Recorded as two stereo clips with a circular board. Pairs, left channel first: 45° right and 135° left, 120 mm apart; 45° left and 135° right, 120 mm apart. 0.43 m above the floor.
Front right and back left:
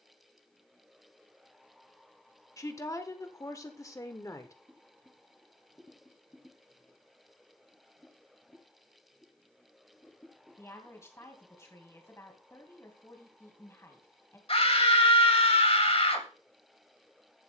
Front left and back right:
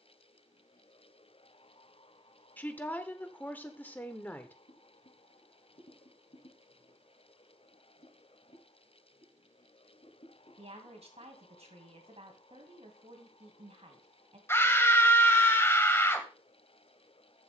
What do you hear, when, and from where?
2.6 s a woman speaking: 15° right, 1.1 m
4.7 s boiling: 35° left, 1.5 m
10.6 s a woman speaking: 110° right, 2.5 m
14.5 s a scream: 20° right, 2 m